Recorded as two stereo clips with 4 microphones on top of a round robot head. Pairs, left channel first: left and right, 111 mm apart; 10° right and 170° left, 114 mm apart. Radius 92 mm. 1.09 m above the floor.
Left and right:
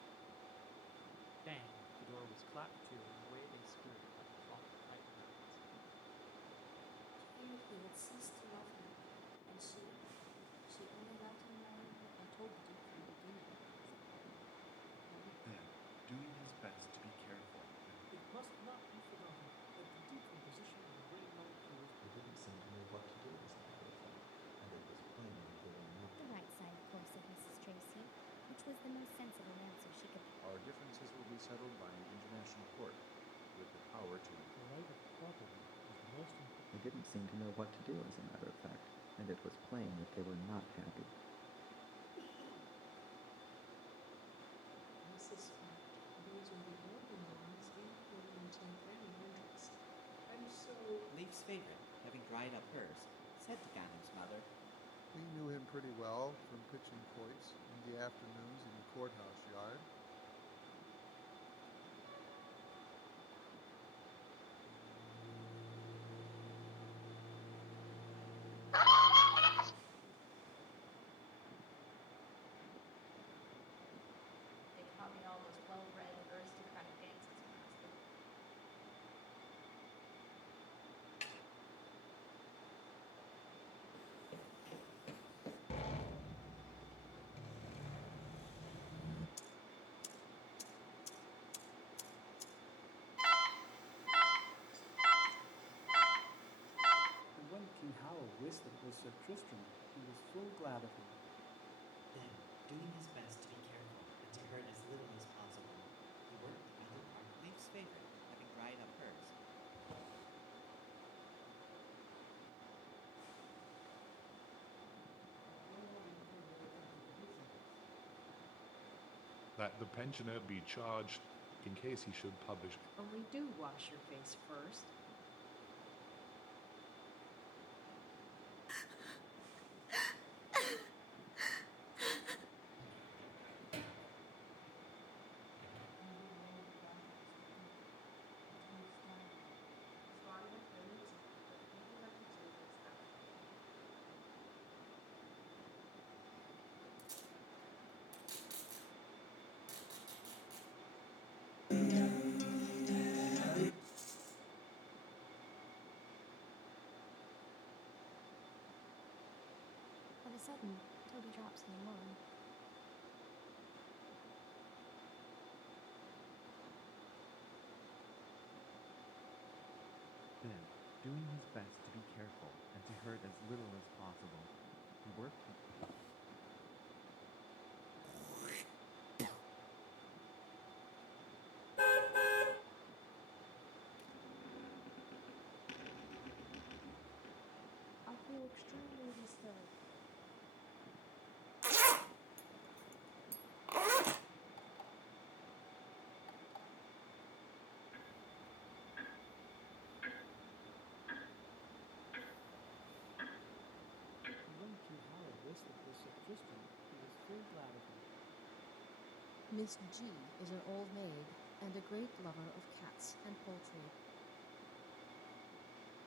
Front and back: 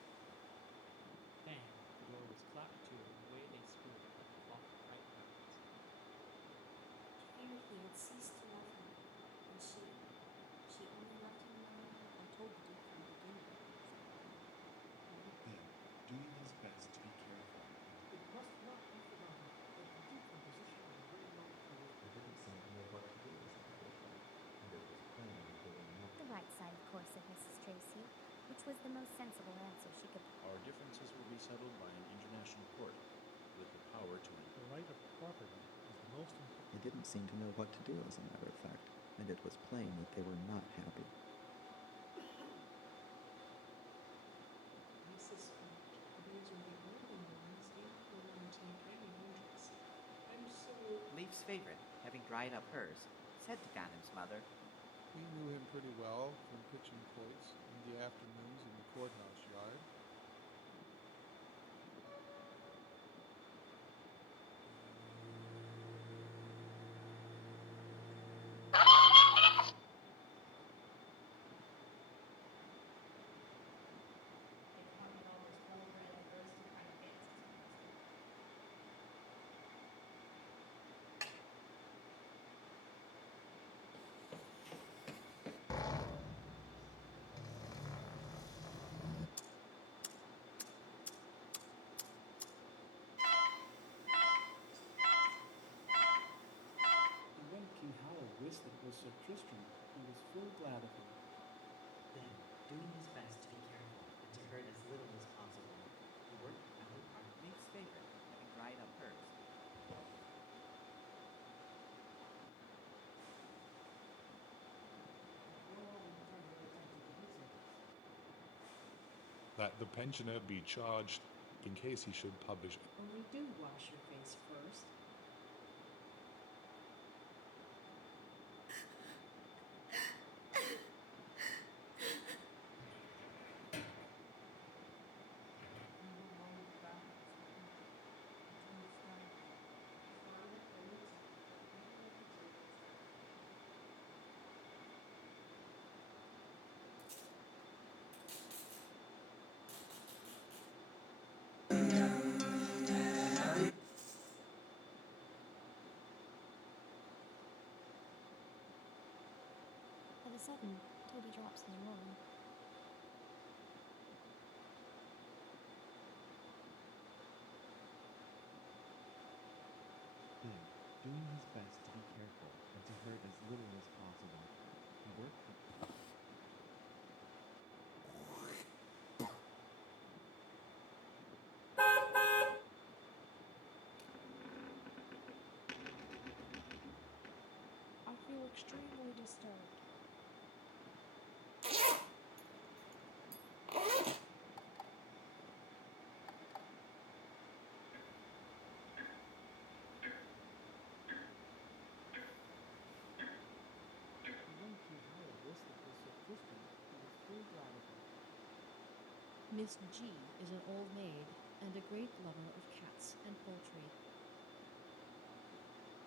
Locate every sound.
1.4 s a man speaking: 165° right, 1.2 m; by 5.6 s 125° left, 2.5 m
7.2 s a woman speaking: 140° left, 4.5 m
12.2 s a woman speaking: 130° left, 1.5 m
15.4 s a man speaking: 165° left, 2 m
18.1 s a man speaking: 130° right, 3 m
22.0 s a man speaking: 115° right, 5.5 m
26.2 s a woman speaking: 100° left, 1.3 m
30.4 s a man speaking: 30° right, 1.5 m
34.6 s a man speaking: 85° left, 1.0 m
36.7 s a man speaking: 10° right, 1.1 m
42.2 s a cough: 95° left, 4.5 m
45.0 s a woman speaking: 145° left, 5 m
51.1 s a man speaking: 70° left, 2 m
55.1 s a man speaking: 145° left, 0.7 m
62.0 s a piano: 115° right, 8.5 m
64.7 s a microwave: 105° left, 0.8 m
68.7 s a scream: 30° left, 0.7 m
74.8 s a woman speaking: 175° right, 7.5 m
81.2 s a snare drum: 105° left, 3 m
83.9 s running footsteps: 75° left, 2.5 m; by 85.6 s 105° left, 1.0 m
85.7 s a sliding door: 50° left, 0.9 m
89.4 s ticking: 70° left, 1.8 m
93.2 s an alarm: 170° right, 3 m
97.4 s a man speaking: 155° left, 2.5 m
102.1 s a man speaking: 95° right, 4.5 m
107.4 s a man speaking: 85° right, 1.4 m
109.7 s a drawer: 130° right, 4 m
115.5 s a man speaking: 90° left, 8 m
119.6 s a man speaking: 10° left, 1.0 m
123.0 s a woman speaking: 170° right, 2.0 m
128.7 s crying: 175° left, 1.4 m
132.8 s a cupboard door: 45° right, 1.9 m
136.0 s a woman speaking: 100° left, 6.5 m
140.1 s a woman speaking: 170° right, 7 m
147.0 s tape being pulled: 145° right, 7 m
151.7 s a guitar: 85° left, 1.0 m
153.8 s a rattle: straight behind, 4 m
160.2 s a woman speaking: 5° right, 1.2 m
170.4 s a man speaking: 165° left, 0.8 m
175.7 s a drawer: 35° left, 1.1 m
178.0 s throat clearing: 80° right, 0.7 m
181.8 s a car horn: 65° left, 3.5 m
184.0 s a squeak: 75° left, 8.5 m
188.1 s a woman speaking: 20° left, 1.7 m
191.6 s a zipper: 150° right, 0.6 m
194.6 s an alarm clock: 55° left, 5 m
197.9 s ticking: 165° left, 7 m
204.5 s a man speaking: 125° right, 1.3 m
209.5 s a woman speaking: 150° left, 0.8 m